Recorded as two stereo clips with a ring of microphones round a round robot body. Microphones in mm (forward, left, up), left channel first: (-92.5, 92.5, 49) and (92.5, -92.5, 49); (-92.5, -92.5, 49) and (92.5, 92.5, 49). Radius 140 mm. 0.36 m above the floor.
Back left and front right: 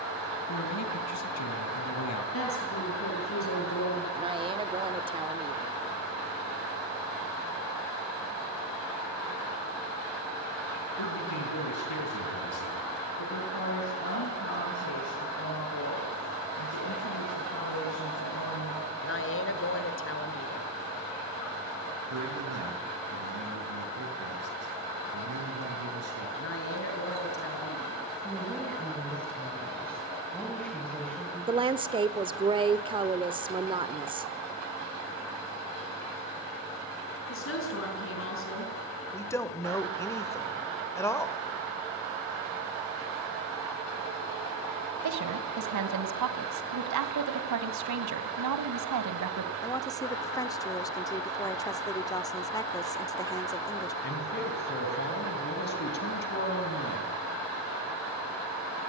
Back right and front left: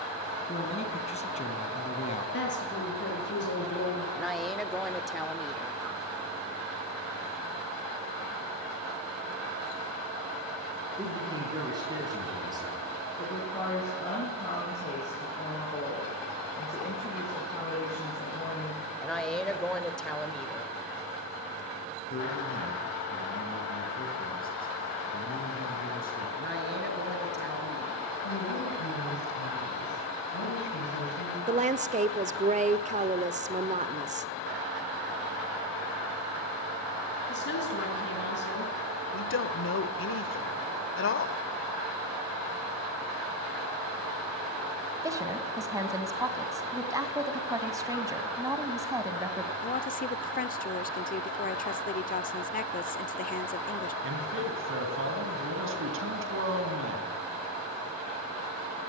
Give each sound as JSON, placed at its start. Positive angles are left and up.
{"t": 0.5, "sound": "a man speaking", "azimuth_deg": 160, "distance_m": 3.0}
{"t": 2.3, "sound": "a woman speaking", "azimuth_deg": 175, "distance_m": 8.5}
{"t": 4.2, "sound": "a woman speaking", "azimuth_deg": -45, "distance_m": 1.1}
{"t": 11.0, "sound": "a man speaking", "azimuth_deg": 120, "distance_m": 9.0}
{"t": 13.2, "sound": "a woman speaking", "azimuth_deg": 160, "distance_m": 8.0}
{"t": 19.0, "sound": "a woman speaking", "azimuth_deg": 140, "distance_m": 2.0}
{"t": 22.1, "sound": "a man speaking", "azimuth_deg": -75, "distance_m": 6.0}
{"t": 26.4, "sound": "a woman speaking", "azimuth_deg": 100, "distance_m": 6.0}
{"t": 28.2, "sound": "a woman speaking", "azimuth_deg": -140, "distance_m": 8.0}
{"t": 31.5, "sound": "a woman speaking", "azimuth_deg": 10, "distance_m": 1.1}
{"t": 37.3, "sound": "a woman speaking", "azimuth_deg": 175, "distance_m": 6.5}
{"t": 39.1, "sound": "a man speaking", "azimuth_deg": -150, "distance_m": 1.5}
{"t": 45.0, "sound": "a woman speaking", "azimuth_deg": -35, "distance_m": 2.5}
{"t": 49.6, "sound": "a woman speaking", "azimuth_deg": -160, "distance_m": 0.9}
{"t": 54.0, "sound": "a man speaking", "azimuth_deg": 85, "distance_m": 4.0}